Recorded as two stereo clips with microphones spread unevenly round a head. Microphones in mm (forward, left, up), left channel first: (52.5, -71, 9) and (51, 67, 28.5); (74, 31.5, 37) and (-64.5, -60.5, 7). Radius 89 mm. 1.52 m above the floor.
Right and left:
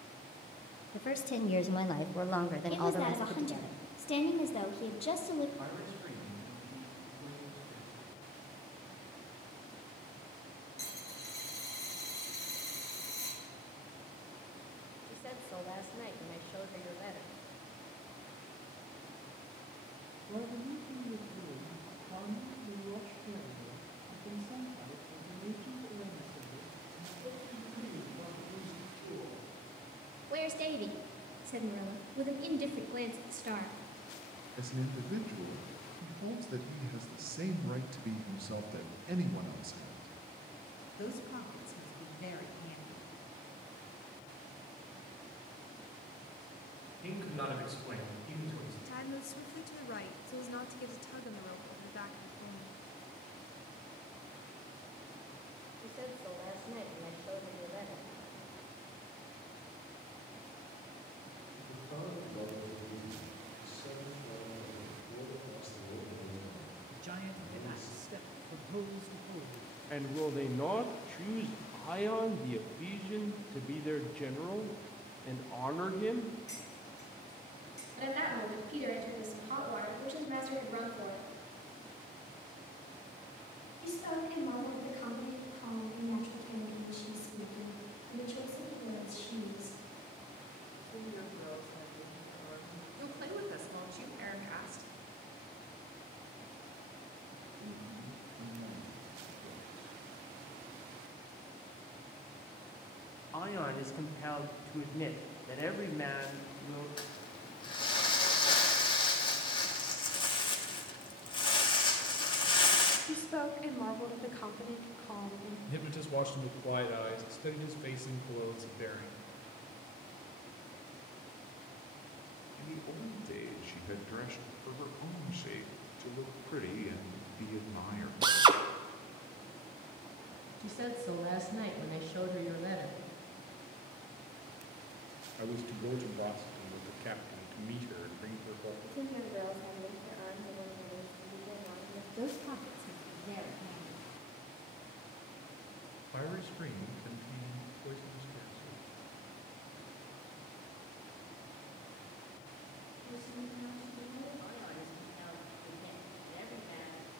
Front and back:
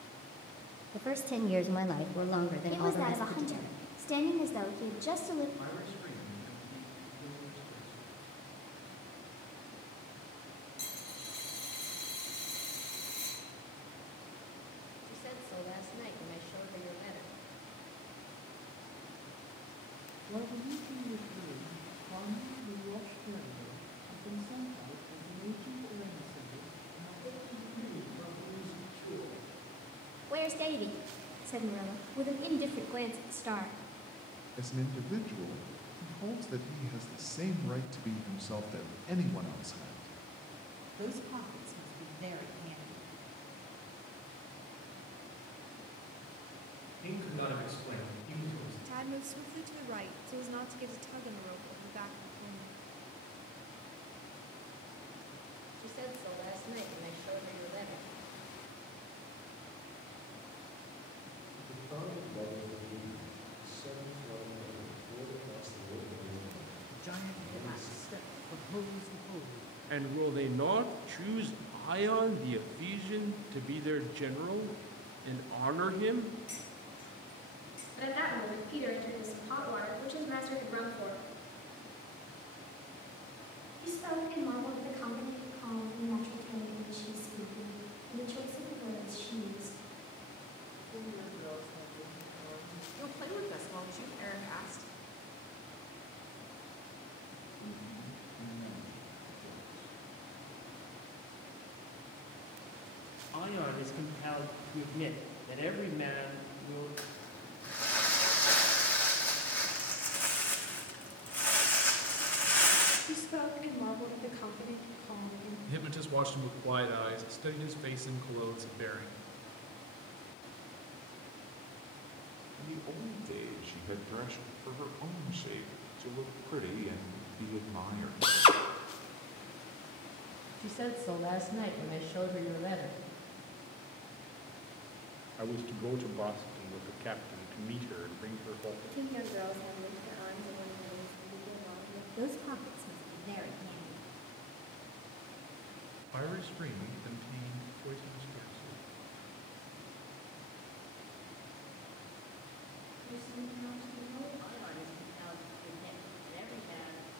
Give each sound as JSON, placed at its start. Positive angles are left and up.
{"t": 0.9, "sound": "a woman speaking", "azimuth_deg": -75, "distance_m": 0.8}
{"t": 2.7, "sound": "a woman speaking", "azimuth_deg": -40, "distance_m": 0.7}
{"t": 5.6, "sound": "a man speaking", "azimuth_deg": 25, "distance_m": 2.5}
{"t": 10.8, "sound": "a dropped coin", "azimuth_deg": -20, "distance_m": 3.5}
{"t": 15.1, "sound": "a woman speaking", "azimuth_deg": -10, "distance_m": 1.3}
{"t": 20.3, "sound": "a woman speaking", "azimuth_deg": 150, "distance_m": 1.0}
{"t": 27.2, "sound": "a man speaking", "azimuth_deg": 35, "distance_m": 5.0}
{"t": 30.3, "sound": "a woman speaking", "azimuth_deg": 135, "distance_m": 1.0}
{"t": 34.6, "sound": "a man speaking", "azimuth_deg": 120, "distance_m": 1.0}
{"t": 41.0, "sound": "a woman speaking", "azimuth_deg": -95, "distance_m": 1.4}
{"t": 47.0, "sound": "a man speaking", "azimuth_deg": 0, "distance_m": 6.0}
{"t": 48.9, "sound": "a woman speaking", "azimuth_deg": -100, "distance_m": 0.7}
{"t": 55.8, "sound": "a woman speaking", "azimuth_deg": 175, "distance_m": 1.3}
{"t": 61.6, "sound": "a man speaking", "azimuth_deg": -40, "distance_m": 5.0}
{"t": 66.9, "sound": "a man speaking", "azimuth_deg": 100, "distance_m": 0.7}
{"t": 69.9, "sound": "a man speaking", "azimuth_deg": -175, "distance_m": 0.6}
{"t": 76.5, "sound": "cutlery clinking", "azimuth_deg": -25, "distance_m": 3.5}
{"t": 78.0, "sound": "a woman speaking", "azimuth_deg": 60, "distance_m": 4.0}
{"t": 83.8, "sound": "a woman speaking", "azimuth_deg": -50, "distance_m": 5.5}
{"t": 90.8, "sound": "a woman speaking", "azimuth_deg": -25, "distance_m": 3.5}
{"t": 93.0, "sound": "a woman speaking", "azimuth_deg": 105, "distance_m": 1.5}
{"t": 97.6, "sound": "a man speaking", "azimuth_deg": 65, "distance_m": 1.3}
{"t": 103.3, "sound": "a man speaking", "azimuth_deg": -20, "distance_m": 1.4}
{"t": 107.0, "sound": "crumpling", "azimuth_deg": -35, "distance_m": 1.4}
{"t": 113.1, "sound": "a woman speaking", "azimuth_deg": -10, "distance_m": 1.5}
{"t": 115.7, "sound": "a man speaking", "azimuth_deg": -135, "distance_m": 0.9}
{"t": 122.6, "sound": "a man speaking", "azimuth_deg": -90, "distance_m": 1.1}
{"t": 128.2, "sound": "a drill", "azimuth_deg": 60, "distance_m": 0.6}
{"t": 130.6, "sound": "a woman speaking", "azimuth_deg": 105, "distance_m": 1.6}
{"t": 135.4, "sound": "a man speaking", "azimuth_deg": 130, "distance_m": 0.9}
{"t": 138.8, "sound": "a woman speaking", "azimuth_deg": 150, "distance_m": 1.3}
{"t": 142.2, "sound": "a woman speaking", "azimuth_deg": 145, "distance_m": 1.0}
{"t": 146.1, "sound": "a man speaking", "azimuth_deg": -120, "distance_m": 1.0}
{"t": 153.0, "sound": "a woman speaking", "azimuth_deg": -60, "distance_m": 5.0}
{"t": 154.4, "sound": "a man speaking", "azimuth_deg": -35, "distance_m": 3.5}